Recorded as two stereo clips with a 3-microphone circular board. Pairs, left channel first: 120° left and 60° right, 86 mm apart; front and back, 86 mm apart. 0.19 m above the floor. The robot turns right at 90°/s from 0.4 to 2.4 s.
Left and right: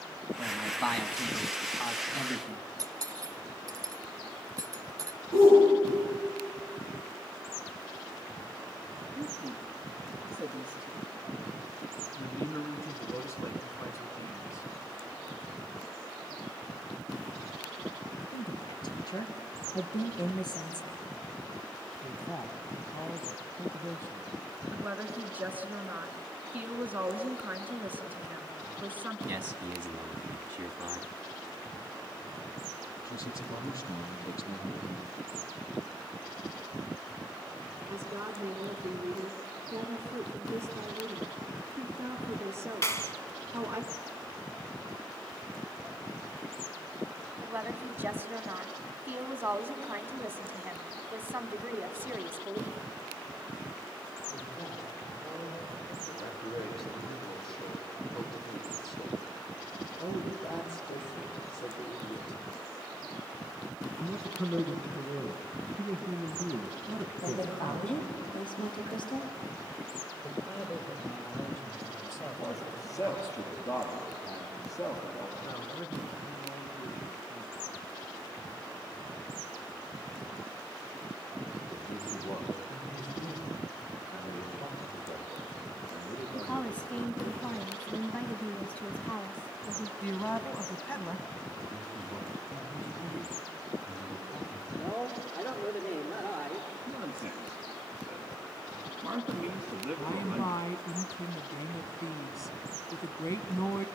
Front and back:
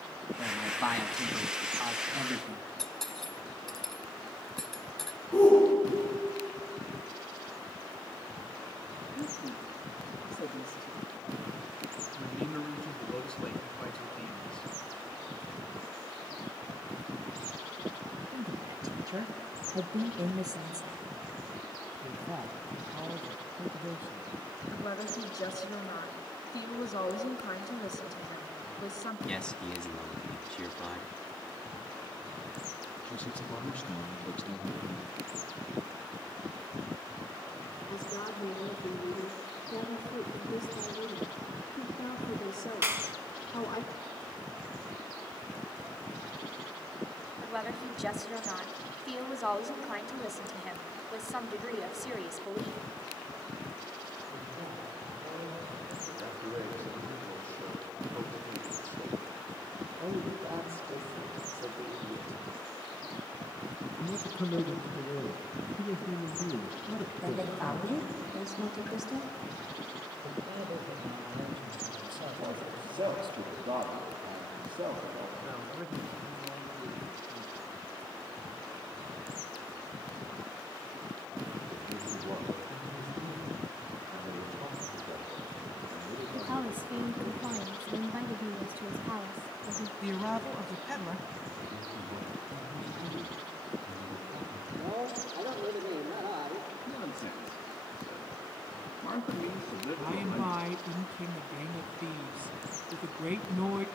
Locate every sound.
0.4 s a man speaking: 5° left, 1.3 m; by 2.6 s 175° right, 1.3 m
2.8 s cutlery clinking: 85° right, 1.1 m
5.3 s a shout: 75° left, 6.5 m
9.2 s a woman speaking: 20° left, 3 m
12.2 s a man speaking: 75° left, 2.5 m
18.3 s a woman speaking: 145° left, 3 m
22.0 s a man speaking: 140° left, 1.2 m
24.7 s a woman speaking: 5° left, 2 m
29.3 s a man speaking: 60° right, 1.0 m
33.0 s a man speaking: 75° left, 6 m
37.9 s a woman speaking: 10° right, 1.8 m
42.8 s a clap: 145° left, 1.5 m
47.4 s a woman speaking: 95° right, 1.3 m
54.3 s a man speaking: 175° left, 8 m
56.1 s a man speaking: 130° left, 7 m
60.0 s a woman speaking: 130° left, 6.5 m
64.0 s a man speaking: 50° left, 1.8 m
67.2 s a woman speaking: 100° left, 8 m
70.2 s a man speaking: straight behind, 5.5 m
72.4 s a man speaking: 170° left, 4 m
75.4 s a man speaking: 120° left, 2 m
81.7 s a man speaking: 140° left, 7.5 m
86.3 s a woman speaking: 165° left, 1.4 m
90.0 s a woman speaking: 95° left, 1.2 m
91.6 s a man speaking: 175° right, 6.5 m
94.8 s a man speaking: 175° right, 2.5 m
96.9 s a man speaking: 10° left, 1.9 m
100.0 s a woman speaking: 125° left, 1.4 m